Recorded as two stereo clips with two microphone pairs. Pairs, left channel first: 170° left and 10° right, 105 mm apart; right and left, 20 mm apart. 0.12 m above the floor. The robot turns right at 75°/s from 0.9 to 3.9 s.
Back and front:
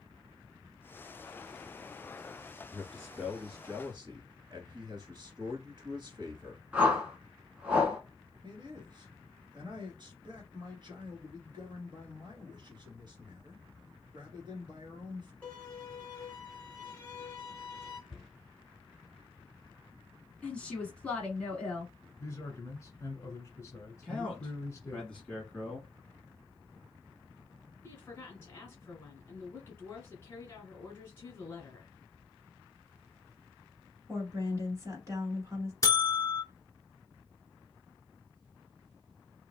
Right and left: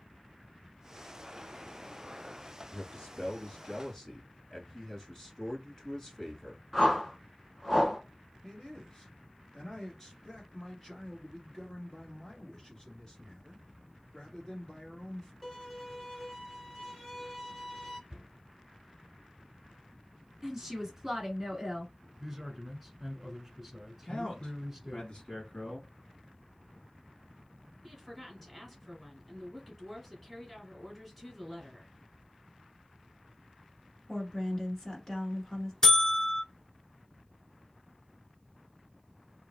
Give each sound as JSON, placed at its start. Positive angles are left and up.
{"t": 2.7, "sound": "a man speaking", "azimuth_deg": -120, "distance_m": 1.8}
{"t": 6.7, "sound": "a whoosh", "azimuth_deg": -45, "distance_m": 1.1}
{"t": 8.4, "sound": "a man speaking", "azimuth_deg": -25, "distance_m": 2.0}
{"t": 15.4, "sound": "a violin", "azimuth_deg": -150, "distance_m": 1.7}
{"t": 18.1, "sound": "a cupboard door", "azimuth_deg": 75, "distance_m": 1.1}
{"t": 20.4, "sound": "a woman speaking", "azimuth_deg": 110, "distance_m": 1.4}
{"t": 22.2, "sound": "a man speaking", "azimuth_deg": 170, "distance_m": 1.2}
{"t": 24.0, "sound": "a man speaking", "azimuth_deg": -95, "distance_m": 1.9}
{"t": 27.8, "sound": "a woman speaking", "azimuth_deg": 180, "distance_m": 1.7}
{"t": 34.1, "sound": "a woman speaking", "azimuth_deg": -40, "distance_m": 1.5}
{"t": 35.8, "sound": "a buzzer", "azimuth_deg": -140, "distance_m": 0.8}